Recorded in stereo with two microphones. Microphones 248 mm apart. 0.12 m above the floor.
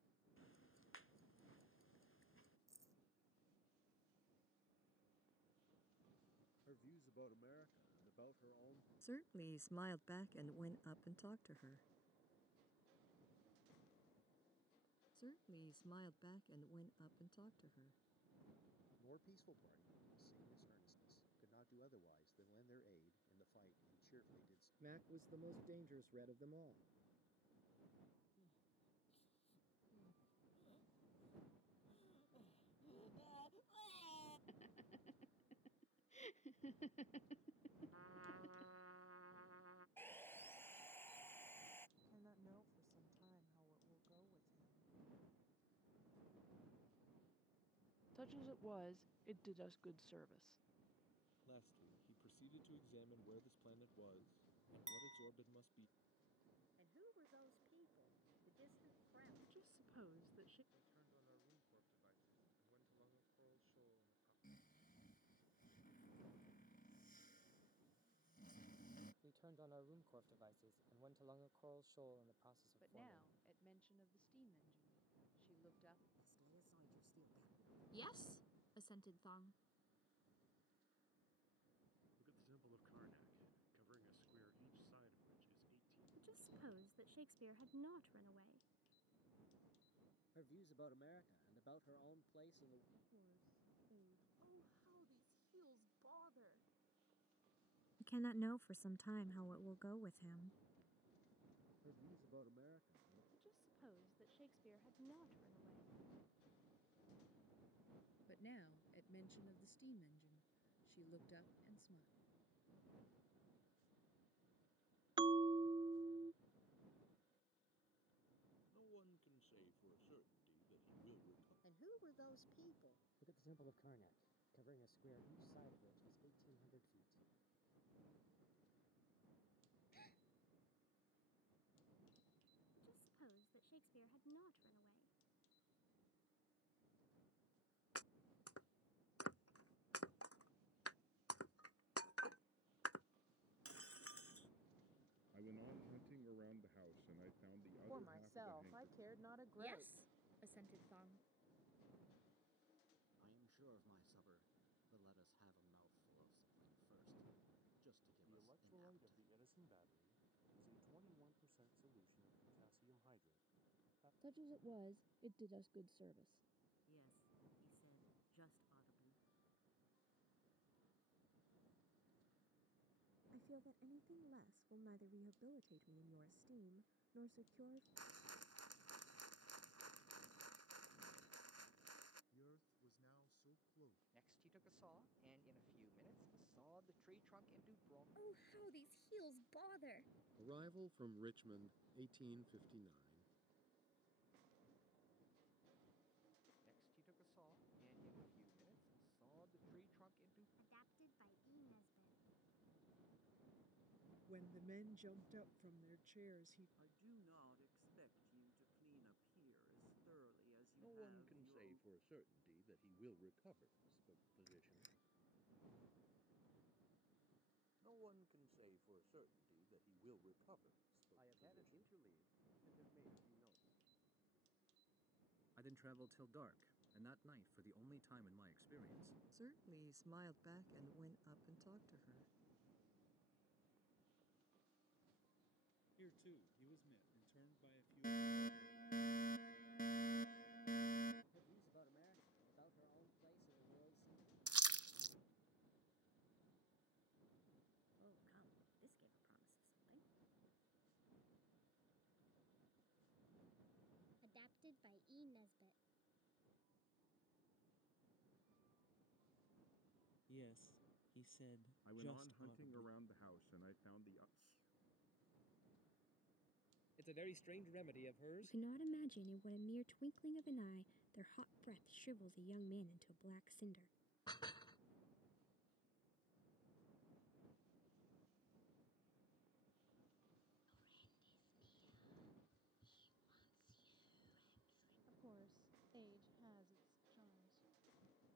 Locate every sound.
0.4 s ticking: 55° left (ahead or behind)
2.7 s keys jangling: 10° right (ahead or behind)
6.7 s a man speaking: 45° left (ahead or behind)
9.0 s a woman speaking: 10° left (ahead or behind)
15.2 s a woman speaking: 20° left (ahead or behind)
19.0 s a man speaking: 40° left (ahead or behind)
24.8 s a man speaking: 35° right (ahead or behind)
28.4 s crying: 25° left (ahead or behind)
34.5 s laughter: 30° left (ahead or behind)
37.9 s a trumpet: 65° right (ahead or behind)
40.0 s sawing: 10° left (ahead or behind)
42.0 s a woman speaking: 10° right (ahead or behind)
48.1 s a woman speaking: centre (ahead or behind)
51.5 s a man speaking: 65° left (ahead or behind)
54.9 s a clink: 25° right (ahead or behind)
56.8 s a woman speaking: 55° right (ahead or behind)
59.4 s a woman speaking: 65° right (ahead or behind)
60.7 s a man speaking: 60° right (ahead or behind)
64.4 s snoring: 35° left (ahead or behind)
69.2 s a man speaking: 15° right (ahead or behind)
72.8 s a woman speaking: 5° left (ahead or behind)
76.2 s a man speaking: 80° right
77.9 s a woman speaking: 20° left (ahead or behind)
82.2 s a man speaking: 70° right (ahead or behind)
86.2 s a woman speaking: 75° right (ahead or behind)
90.3 s a man speaking: 45° left (ahead or behind)
92.9 s a woman speaking: 60° right (ahead or behind)
94.4 s a woman speaking: 70° right (ahead or behind)
98.0 s a woman speaking: 10° left (ahead or behind)
101.8 s a man speaking: 55° right (ahead or behind)
103.3 s a woman speaking: centre (ahead or behind)
108.3 s a woman speaking: 50° left (ahead or behind)
115.2 s a bell: 20° right (ahead or behind)
118.7 s a man speaking: 65° left (ahead or behind)
121.6 s a woman speaking: 55° left (ahead or behind)
123.2 s a man speaking: 40° left (ahead or behind)
129.9 s a gasp: 40° left (ahead or behind)
132.8 s a woman speaking: 75° left (ahead or behind)
137.9 s chopping: 70° left (ahead or behind)
143.7 s breaking glass: 65° left (ahead or behind)
145.3 s a man speaking: 50° right (ahead or behind)
147.9 s a woman speaking: 10° right (ahead or behind)
149.6 s a woman speaking: 5° right (ahead or behind)
153.2 s a man speaking: 75° right (ahead or behind)
158.3 s a man speaking: 20° right (ahead or behind)
164.2 s a woman speaking: 20° right (ahead or behind)
166.9 s a woman speaking: 75° left (ahead or behind)
173.3 s a woman speaking: 50° right (ahead or behind)
178.0 s a rattle: 80° right
182.3 s a man speaking: 70° left (ahead or behind)
184.1 s a man speaking: 5° right (ahead or behind)
188.2 s a woman speaking: 45° left (ahead or behind)
190.4 s a man speaking: 20° right (ahead or behind)
196.6 s a man speaking: centre (ahead or behind)
200.6 s a woman speaking: 80° left
204.3 s a woman speaking: 30° right (ahead or behind)
206.8 s a woman speaking: 80° right
210.8 s a man speaking: 5° right (ahead or behind)
214.5 s a squeak: 50° left (ahead or behind)
217.8 s a man speaking: 25° right (ahead or behind)
221.2 s a man speaking: 10° right (ahead or behind)
225.6 s a man speaking: 10° right (ahead or behind)
229.3 s a woman speaking: 15° right (ahead or behind)
236.0 s a man speaking: 55° left (ahead or behind)
238.0 s a fire alarm: 35° left (ahead or behind)
241.3 s a man speaking: 40° left (ahead or behind)
244.5 s a splash: 75° right (ahead or behind)
248.0 s a woman speaking: 60° right (ahead or behind)
254.2 s a woman speaking: 20° right (ahead or behind)
260.3 s a woman speaking: 55° left (ahead or behind)
261.9 s a man speaking: 80° left
264.4 s whispering: 75° left (ahead or behind)
267.0 s a man speaking: 30° left (ahead or behind)
268.4 s a woman speaking: 35° left (ahead or behind)
274.3 s dishes clattering: 20° left (ahead or behind)
280.7 s whispering: 20° left (ahead or behind)
285.1 s a woman speaking: 15° right (ahead or behind)